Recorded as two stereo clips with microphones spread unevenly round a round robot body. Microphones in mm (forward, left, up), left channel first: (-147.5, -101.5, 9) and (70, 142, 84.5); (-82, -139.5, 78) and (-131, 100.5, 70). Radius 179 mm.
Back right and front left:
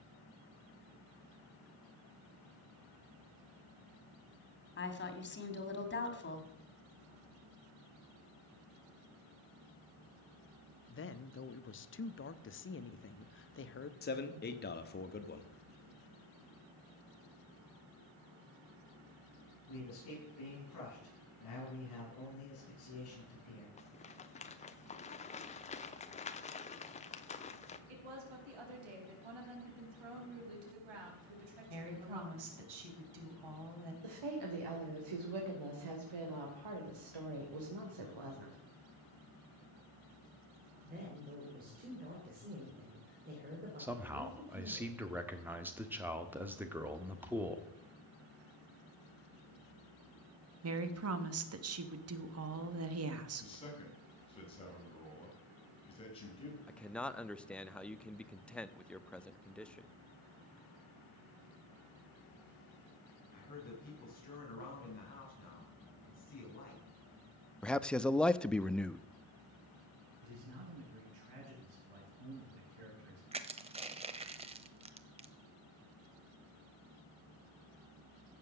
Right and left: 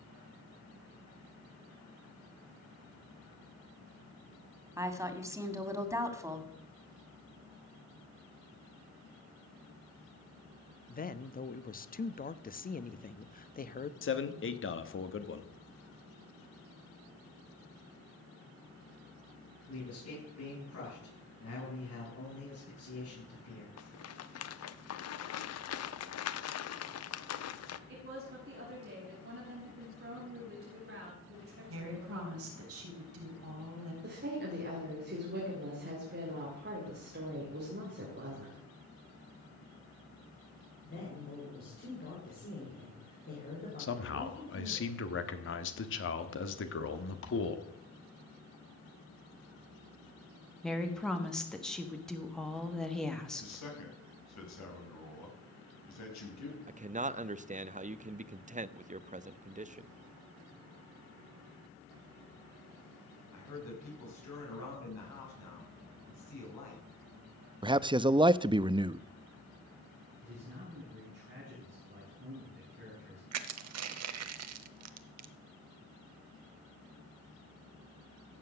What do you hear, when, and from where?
4.8 s a woman speaking: straight behind, 2 m
10.9 s a man speaking: 125° right, 1.0 m
14.0 s a man speaking: 95° right, 1.4 m
19.7 s a man speaking: 95° right, 7 m
23.8 s a rattle: 70° right, 0.8 m
27.9 s a woman speaking: 45° left, 5.5 m
31.7 s a woman speaking: 65° left, 4 m
34.0 s a woman speaking: 45° left, 3 m
40.8 s a man speaking: 20° right, 3.5 m
43.8 s a man speaking: 45° right, 1.3 m
50.6 s a woman speaking: 10° left, 1.4 m
53.4 s a man speaking: 60° right, 4 m
56.7 s a man speaking: 155° left, 0.8 m
63.3 s a man speaking: 70° right, 6.5 m
67.6 s a man speaking: 160° left, 0.6 m
70.2 s a man speaking: 35° left, 6 m
73.3 s crushing: 115° left, 1.0 m